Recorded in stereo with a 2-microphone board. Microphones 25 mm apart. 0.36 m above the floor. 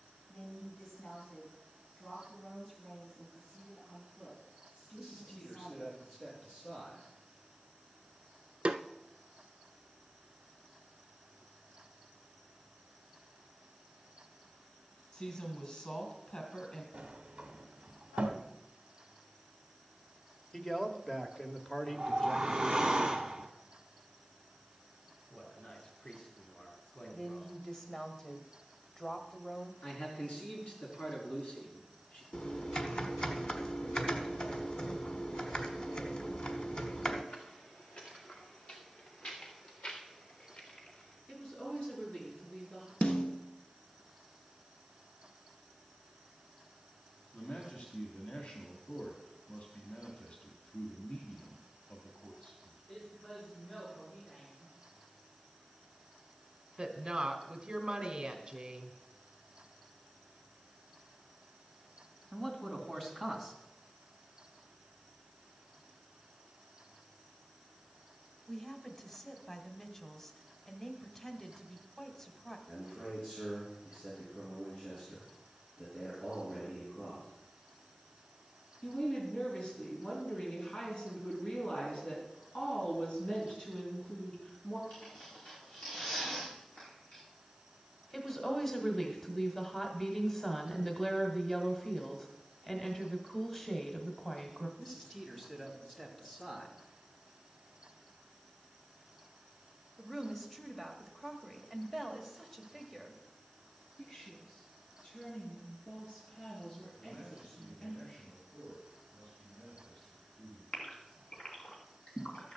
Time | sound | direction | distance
0.3 | a woman speaking | 70° left (ahead or behind) | 7 m
4.9 | a man speaking | 55° left (ahead or behind) | 7 m
8.7 | a snare drum | 60° right (ahead or behind) | 0.7 m
15.1 | a woman speaking | 50° left (ahead or behind) | 3 m
16.9 | a sliding door | 55° right (ahead or behind) | 1.0 m
20.5 | a man speaking | 25° left (ahead or behind) | 1.3 m
21.9 | a whoosh | 35° right (ahead or behind) | 1.2 m
25.3 | a man speaking | 65° left (ahead or behind) | 3 m
27.1 | a woman speaking | 30° left (ahead or behind) | 1.6 m
29.8 | a man speaking | 70° left (ahead or behind) | 4.5 m
32.3 | typing on a keyboard | 55° left (ahead or behind) | 1.2 m
37.3 | footsteps | 85° left | 3 m
41.3 | a woman speaking | 45° left (ahead or behind) | 6.5 m
43.0 | a snare drum | 70° left (ahead or behind) | 1.5 m
47.3 | a man speaking | 65° left (ahead or behind) | 2 m
52.9 | a man speaking | 25° left (ahead or behind) | 5.5 m
56.8 | a woman speaking | 40° right (ahead or behind) | 1.6 m
62.3 | a man speaking | 5° left (ahead or behind) | 2.5 m
68.5 | a woman speaking | 20° left (ahead or behind) | 1.3 m
72.7 | a man speaking | 45° left (ahead or behind) | 5 m
78.8 | a woman speaking | 40° left (ahead or behind) | 4 m
84.9 | tearing paper | 65° left (ahead or behind) | 7.5 m
88.1 | a woman speaking | 15° left (ahead or behind) | 1.3 m
94.8 | a man speaking | 10° left (ahead or behind) | 2.5 m
100.0 | a woman speaking | 5° left (ahead or behind) | 1.8 m
104.0 | a woman speaking | 45° left (ahead or behind) | 5.5 m
107.0 | a man speaking | 75° left (ahead or behind) | 5 m
110.7 | a gasp | 65° left (ahead or behind) | 2.5 m